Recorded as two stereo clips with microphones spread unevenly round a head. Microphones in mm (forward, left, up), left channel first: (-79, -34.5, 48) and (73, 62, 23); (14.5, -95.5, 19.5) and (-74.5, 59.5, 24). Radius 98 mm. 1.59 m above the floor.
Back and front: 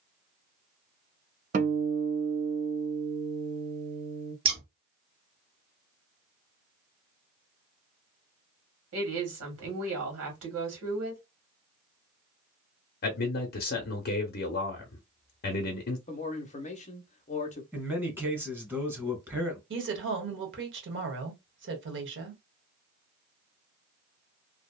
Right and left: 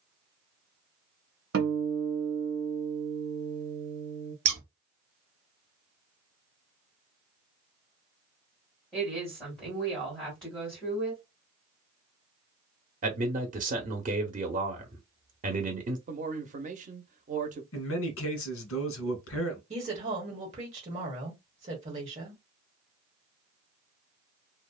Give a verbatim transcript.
It is something we all have to go through with. At midnight, the sentinel gave the alarm, and in an instant for more information, or to... In many cases, those who apparently... He's at home and will preach tomorrow, said Felicia.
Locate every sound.
1.5 s a guitar: 85° left, 0.6 m
4.5 s scissors: 95° left, 0.9 m
8.9 s a woman speaking: 25° left, 1.5 m
13.0 s a man speaking: 170° left, 0.6 m
16.1 s a man speaking: 165° left, 0.7 m
17.7 s a man speaking: 45° right, 1.0 m
19.7 s a woman speaking: 60° left, 1.1 m